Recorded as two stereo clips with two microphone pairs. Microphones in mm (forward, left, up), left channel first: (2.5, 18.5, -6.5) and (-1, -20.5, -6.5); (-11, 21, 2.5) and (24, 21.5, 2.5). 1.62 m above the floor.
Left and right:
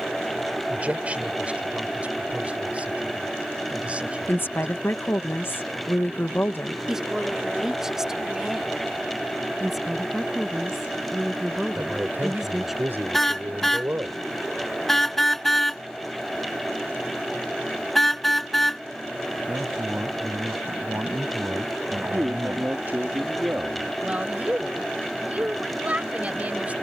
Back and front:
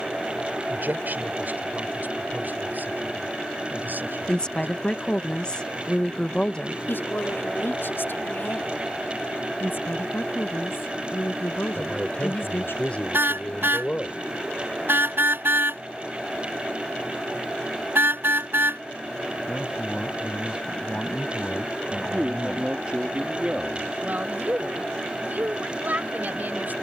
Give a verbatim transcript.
Rejection of this proposal is proposed. In spite of my coldness, Louis grew bolder. He's ordered her leeches to her head. In spite of my coldness, Louis grew bolder. My attention is busy with the world. Well, you, you were laughing at me in your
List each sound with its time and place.
0.7 s a man speaking: 35° right
4.3 s a woman speaking: 115° left
6.9 s a woman speaking: 170° right
9.6 s a woman speaking: 175° right
11.8 s a man speaking: 125° right
13.1 s a car horn: 5° left
19.5 s a man speaking: 115° right
22.1 s a man speaking: 60° right
24.0 s a woman speaking: 40° right